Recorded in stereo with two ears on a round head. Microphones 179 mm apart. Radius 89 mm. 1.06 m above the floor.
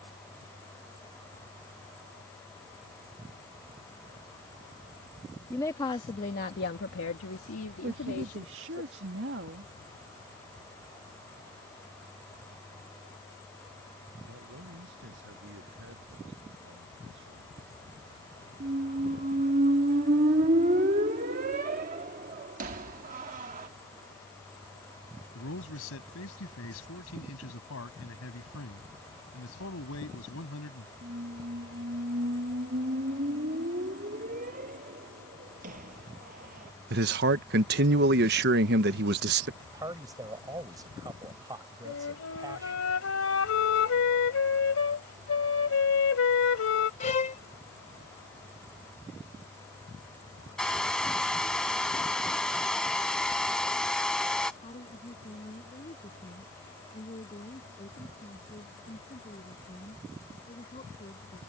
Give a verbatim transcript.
You may possibly not be unprepared to receive the invitation. Sure to know. The rows were set face to face, fourteen inches apart in a heavy frame, and the total weight was one hundred. His heart continually assuring him that he was despairing. Parties, there are always a couple of hot breaths of passion.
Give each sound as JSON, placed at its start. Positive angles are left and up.
{"t": 5.5, "sound": "a woman speaking", "side_deg": 15}
{"t": 7.8, "sound": "a woman speaking", "side_deg": -65}
{"t": 14.3, "sound": "a man speaking", "side_deg": -65}
{"t": 18.6, "sound": "a squeak", "side_deg": -40}
{"t": 25.4, "sound": "a man speaking", "side_deg": 80}
{"t": 31.0, "sound": "a squeak", "side_deg": -45}
{"t": 36.9, "sound": "a man speaking", "side_deg": -55}
{"t": 39.6, "sound": "a man speaking", "side_deg": -20}
{"t": 41.9, "sound": "a flute", "side_deg": 80}
{"t": 47.0, "sound": "a violin", "side_deg": 40}
{"t": 50.6, "sound": "a hair dryer", "side_deg": 5}
{"t": 54.6, "sound": "a woman speaking", "side_deg": 35}